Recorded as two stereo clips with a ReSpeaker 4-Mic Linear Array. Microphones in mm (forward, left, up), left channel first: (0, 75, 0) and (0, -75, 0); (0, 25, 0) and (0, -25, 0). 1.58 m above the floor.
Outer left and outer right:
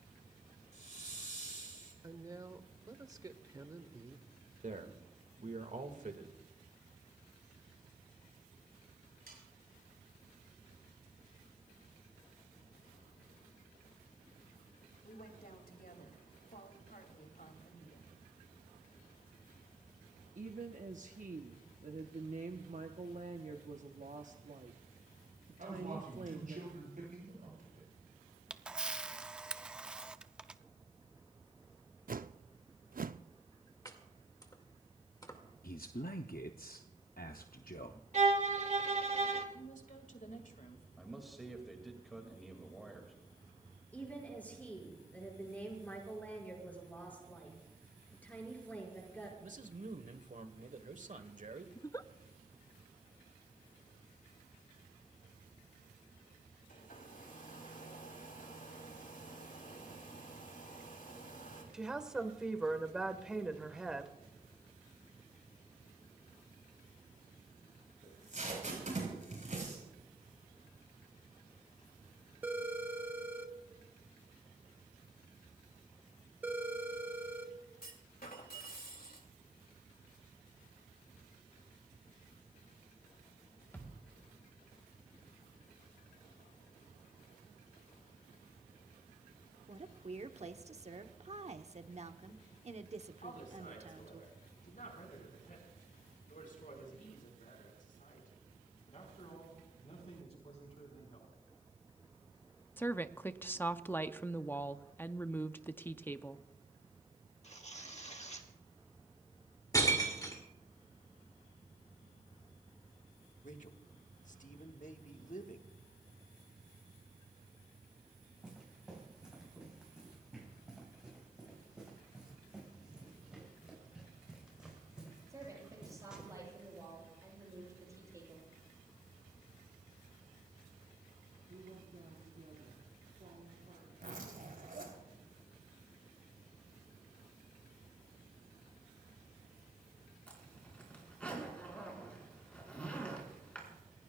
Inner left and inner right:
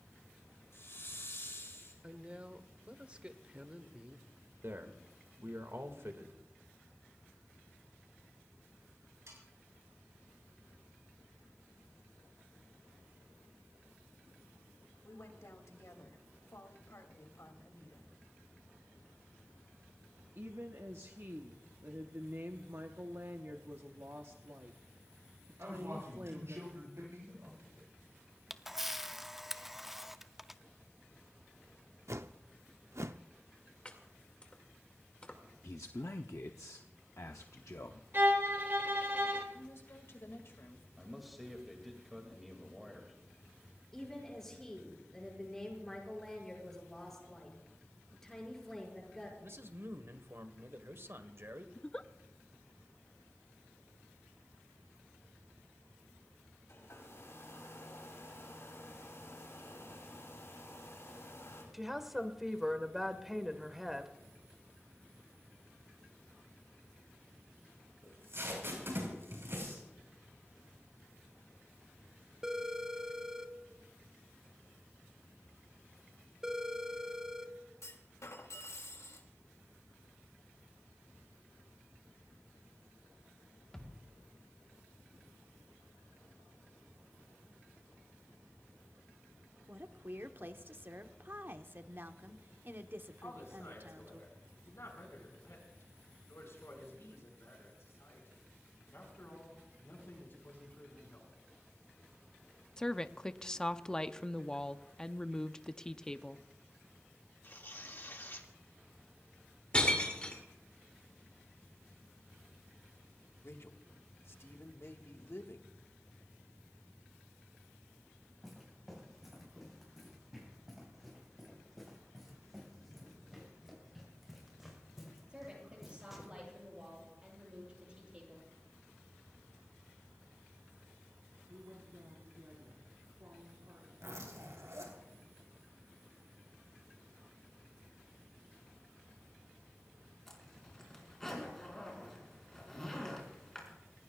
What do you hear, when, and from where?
0.7 s a hiss: 60° left (ahead or behind), 4 m
2.0 s a woman speaking: 25° right (ahead or behind), 1.0 m
4.6 s a man speaking: 55° right (ahead or behind), 1.9 m
9.3 s sawing: 80° right, 7.5 m
15.0 s a woman speaking: 80° left, 2.5 m
20.4 s a woman speaking: 55° right (ahead or behind), 1.0 m
25.6 s a man speaking: 60° right (ahead or behind), 9 m
28.5 s a camera shutter: 5° right (ahead or behind), 0.5 m
32.1 s a whoosh: 65° right (ahead or behind), 0.5 m
33.9 s chopping: 25° left (ahead or behind), 2 m
35.6 s a man speaking: 75° left (ahead or behind), 0.6 m
38.1 s a violin: 50° right (ahead or behind), 2.5 m
39.5 s a woman speaking: 55° left (ahead or behind), 2 m
41.0 s a man speaking: centre (ahead or behind), 2 m
43.9 s a woman speaking: 10° left (ahead or behind), 6 m
49.4 s a man speaking: 55° right (ahead or behind), 1.3 m
51.8 s a giggle: 20° left (ahead or behind), 0.5 m
56.7 s a hair dryer: 65° left (ahead or behind), 5 m
61.7 s a woman speaking: 5° right (ahead or behind), 1.4 m
68.0 s tape being pulled: 55° right (ahead or behind), 7 m
72.4 s a phone ringing: 10° right (ahead or behind), 1.0 m
77.8 s a clunk: 80° left, 2 m
83.7 s a thud: 15° left (ahead or behind), 2.5 m
89.7 s a woman speaking: 45° right (ahead or behind), 1.0 m
93.2 s a woman speaking: 60° left (ahead or behind), 5 m
98.9 s a man speaking: 40° left (ahead or behind), 5 m
102.8 s a woman speaking: 15° left (ahead or behind), 0.5 m
107.4 s tearing paper: 45° left (ahead or behind), 1.5 m
109.7 s breaking glass: 20° left (ahead or behind), 2.5 m
113.4 s a man speaking: 55° left (ahead or behind), 1.4 m
118.4 s footsteps: 5° right (ahead or behind), 9 m
125.3 s a woman speaking: 20° right (ahead or behind), 9 m
131.5 s a woman speaking: 55° right (ahead or behind), 4.5 m
134.0 s a zipper: 70° right (ahead or behind), 3.5 m
140.3 s a zipper: 10° left (ahead or behind), 5 m